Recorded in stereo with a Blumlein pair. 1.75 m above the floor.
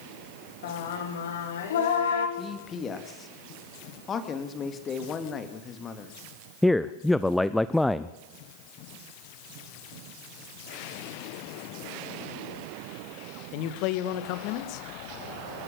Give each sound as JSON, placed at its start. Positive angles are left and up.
{"t": 0.6, "sound": "singing", "azimuth_deg": 55, "distance_m": 3.0}
{"t": 2.4, "sound": "a man speaking", "azimuth_deg": 25, "distance_m": 2.5}
{"t": 6.6, "sound": "a man speaking", "azimuth_deg": 5, "distance_m": 0.6}
{"t": 13.5, "sound": "a man speaking", "azimuth_deg": 40, "distance_m": 2.0}